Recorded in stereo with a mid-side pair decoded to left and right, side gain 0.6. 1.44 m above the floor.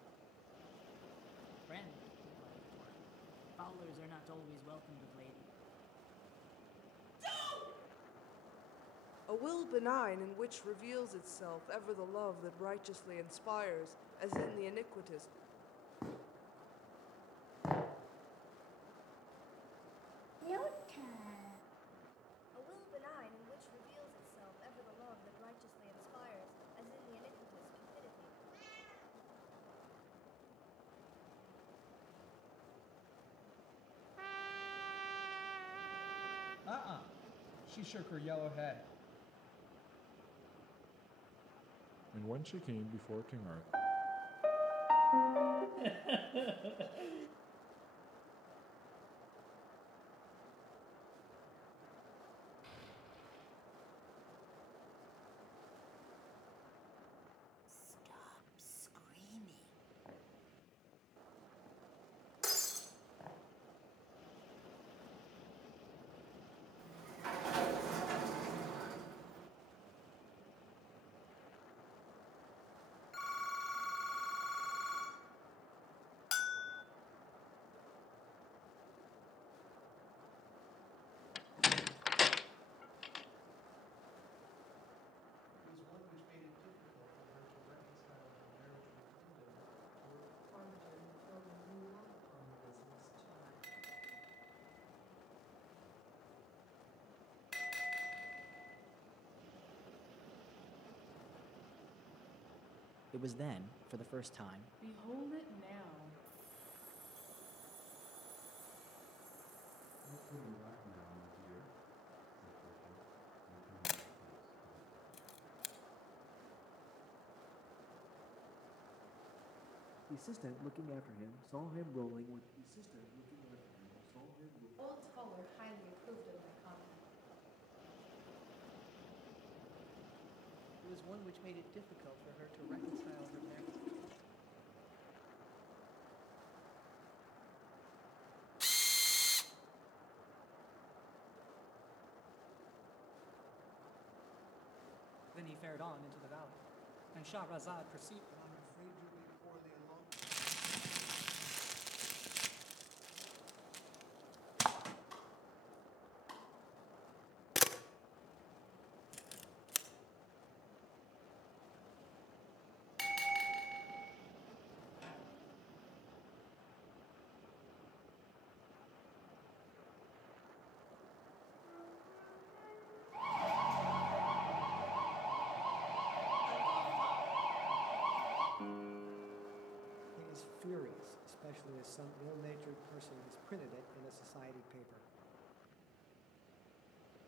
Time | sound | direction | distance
1.7 | a man speaking | 40° left | 1.2 m
7.2 | a shout | 45° right | 9 m
9.3 | a woman speaking | 65° left | 0.7 m
14.3 | footsteps | straight ahead | 5.5 m
20.4 | a child speaking | 35° right | 1.2 m
22.5 | a woman speaking | 15° left | 1.7 m
28.5 | a cat meowing | 50° right | 3 m
34.2 | a trumpet | 30° right | 0.9 m
36.7 | a woman speaking | 30° left | 1.3 m
42.1 | a man speaking | 15° right | 0.7 m
43.7 | a piano | 10° right | 1.6 m
45.8 | laughter | 25° right | 0.6 m
52.6 | an explosion | 20° right | 6 m
57.7 | whispering | 20° right | 0.7 m
60.0 | footsteps | 5° right | 6 m
62.4 | breaking glass | 15° right | 5.5 m
66.8 | a sliding door | 50° right | 1.3 m
73.1 | a phone ringing | 10° right | 4.5 m
76.3 | a bell | 45° left | 0.6 m
81.3 | a door slam | 25° left | 0.6 m
85.6 | a man speaking | 20° right | 8.5 m
90.5 | a woman speaking | 10° right | 6.5 m
93.6 | a bell | 60° right | 2.5 m
97.5 | a bell | straight ahead | 5.5 m
103.1 | a man speaking | 25° right | 0.6 m
104.8 | a woman speaking | 30° right | 3.5 m
106.2 | keys jangling | 60° right | 5 m
110.0 | a man speaking | straight ahead | 9 m
113.8 | a camera shutter | 40° left | 1.1 m
120.1 | a man speaking | 5° left | 0.9 m
122.6 | a man speaking | 35° right | 3 m
124.8 | a woman speaking | 45° right | 7.5 m
130.8 | a man speaking | 45° right | 1.6 m
132.6 | a splash | 30° left | 0.8 m
138.6 | a drill | straight ahead | 0.7 m
145.3 | a man speaking | 10° right | 1.6 m
148.3 | a man speaking | 60° right | 3 m
150.1 | crumpling | 25° right | 1.3 m
155.1 | a pop | 20° right | 6 m
157.6 | a camera shutter | 5° left | 0.8 m
163.0 | a bell | 15° right | 5.5 m
165.0 | a snare drum | 15° right | 8.5 m
171.6 | a flute | 45° right | 9 m
173.1 | a siren | 35° right | 9 m
178.6 | a piano | 25° right | 1.5 m
180.2 | a man speaking | 50° right | 1.6 m